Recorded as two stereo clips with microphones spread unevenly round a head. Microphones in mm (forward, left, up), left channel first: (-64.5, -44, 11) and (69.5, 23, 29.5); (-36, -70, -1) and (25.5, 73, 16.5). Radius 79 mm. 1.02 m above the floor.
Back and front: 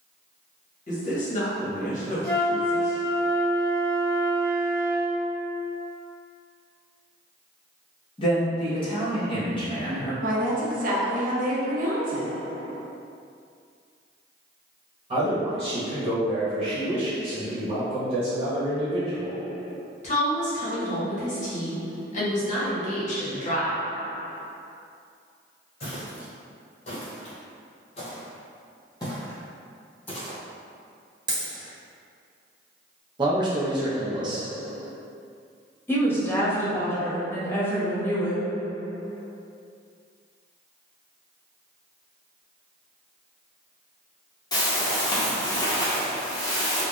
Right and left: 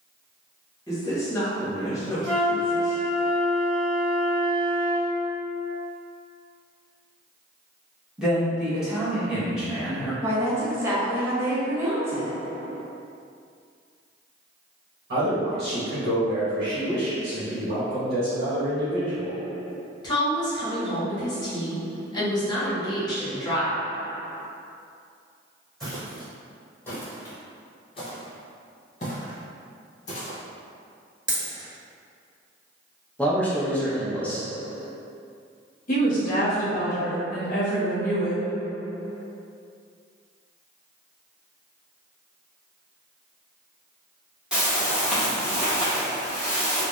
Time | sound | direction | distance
0.9 | a man speaking | straight behind | 1.1 m
2.2 | a flute | 125° left | 1.6 m
8.2 | a man speaking | 155° left | 1.1 m
10.2 | a woman speaking | 10° right | 0.7 m
15.1 | a man speaking | 80° left | 1.0 m
20.0 | a woman speaking | 170° right | 1.2 m
25.8 | footsteps | 155° left | 1.8 m
31.3 | a dropped coin | 40° left | 0.8 m
33.2 | a man speaking | 35° right | 1.0 m
35.9 | a woman speaking | 80° right | 1.0 m
44.5 | a whoosh | 155° left | 1.1 m